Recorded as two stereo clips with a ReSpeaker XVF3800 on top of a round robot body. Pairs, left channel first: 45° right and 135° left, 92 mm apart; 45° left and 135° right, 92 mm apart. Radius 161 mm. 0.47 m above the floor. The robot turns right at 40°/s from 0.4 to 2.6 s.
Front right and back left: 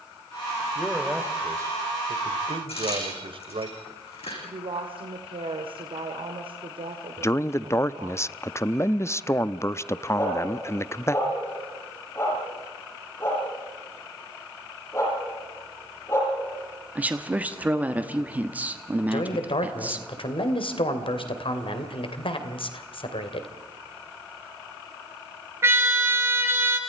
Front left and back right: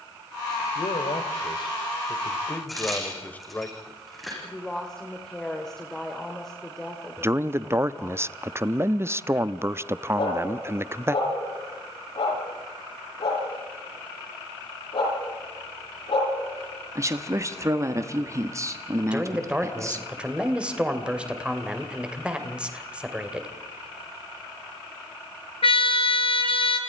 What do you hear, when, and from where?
0.8 s a man speaking: 40° left, 2.5 m; by 3.7 s 115° left, 2.5 m
2.7 s a crack: 45° right, 7 m
4.4 s a woman speaking: 130° left, 2.5 m
7.2 s a man speaking: 90° right, 0.8 m
10.2 s a dog barking: 15° left, 9 m
16.9 s a man speaking: 160° right, 1.5 m
19.1 s a man speaking: 60° right, 3 m
25.6 s a trumpet: 70° left, 2 m